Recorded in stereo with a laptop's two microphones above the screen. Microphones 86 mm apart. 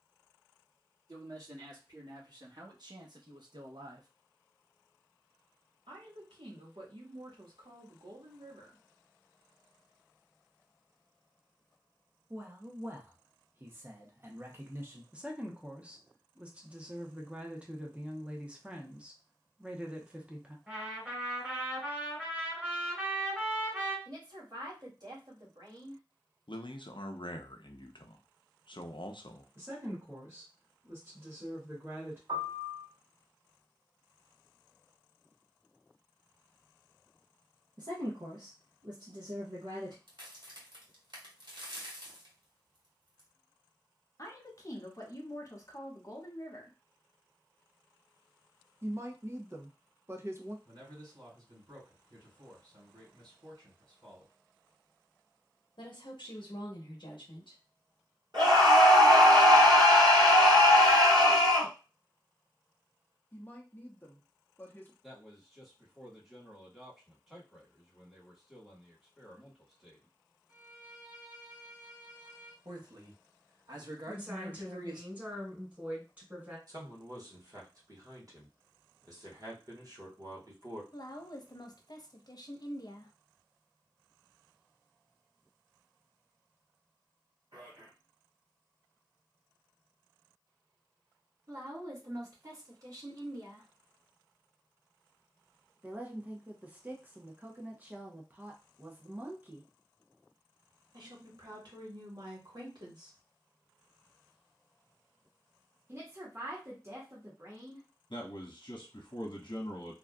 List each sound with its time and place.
1.1 s a man speaking: 50° right (ahead or behind), 1.9 m
5.9 s a woman speaking: 80° right, 1.4 m
12.3 s a man speaking: 25° right (ahead or behind), 0.7 m
15.1 s a woman speaking: 15° right (ahead or behind), 0.8 m
20.7 s a trumpet: 20° right (ahead or behind), 1.5 m
24.1 s a woman speaking: 55° right (ahead or behind), 2 m
26.5 s a man speaking: 70° left (ahead or behind), 0.6 m
29.6 s a woman speaking: 30° right (ahead or behind), 1.5 m
32.3 s a piano: 55° right (ahead or behind), 2.5 m
37.8 s a woman speaking: 55° right (ahead or behind), 0.7 m
40.1 s a crack: 65° right (ahead or behind), 1.1 m
44.2 s a woman speaking: 40° left (ahead or behind), 1.1 m
48.8 s a woman speaking: 30° right (ahead or behind), 0.5 m
50.6 s a man speaking: 65° right (ahead or behind), 2.5 m
55.8 s a woman speaking: 70° left (ahead or behind), 0.9 m
58.3 s a scream: 55° right (ahead or behind), 2.5 m
63.3 s a woman speaking: 25° left (ahead or behind), 0.7 m
65.0 s a man speaking: centre (ahead or behind), 1.3 m
70.5 s a violin: 25° right (ahead or behind), 2.0 m
72.7 s a man speaking: 55° right (ahead or behind), 1.1 m
74.1 s a woman speaking: 20° right (ahead or behind), 2.0 m
76.7 s a man speaking: 45° right (ahead or behind), 1.1 m
80.9 s a woman speaking: 50° left (ahead or behind), 0.8 m
87.5 s a man speaking: 65° right (ahead or behind), 1.7 m
91.5 s a woman speaking: 45° right (ahead or behind), 1.8 m
95.8 s a woman speaking: 20° right (ahead or behind), 0.5 m
100.9 s a woman speaking: 55° right (ahead or behind), 1.3 m
105.9 s a woman speaking: 30° right (ahead or behind), 0.9 m
108.1 s a man speaking: 65° left (ahead or behind), 1.2 m